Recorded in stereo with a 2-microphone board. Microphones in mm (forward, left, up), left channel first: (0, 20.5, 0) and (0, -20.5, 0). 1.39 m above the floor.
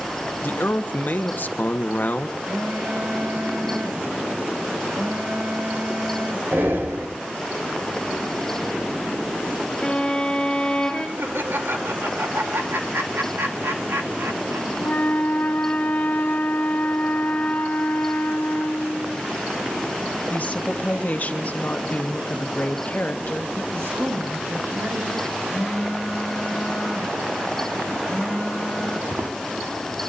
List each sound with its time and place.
0.4 s a man speaking: 45° left (ahead or behind), 1.3 m
2.4 s a phone buzzing: 65° right (ahead or behind), 4 m
6.5 s breathing: 65° right (ahead or behind), 3 m
9.8 s a violin: 15° left (ahead or behind), 7.5 m
11.2 s laughter: 70° right (ahead or behind), 3.5 m
14.8 s a flute: 40° left (ahead or behind), 2.5 m
20.3 s a woman speaking: 40° left (ahead or behind), 1.6 m
23.7 s a woman speaking: 70° right (ahead or behind), 7.5 m
25.4 s a phone buzzing: centre (ahead or behind), 2.5 m
29.1 s footsteps: 65° right (ahead or behind), 6.5 m; by 30.1 s 70° right (ahead or behind), 7 m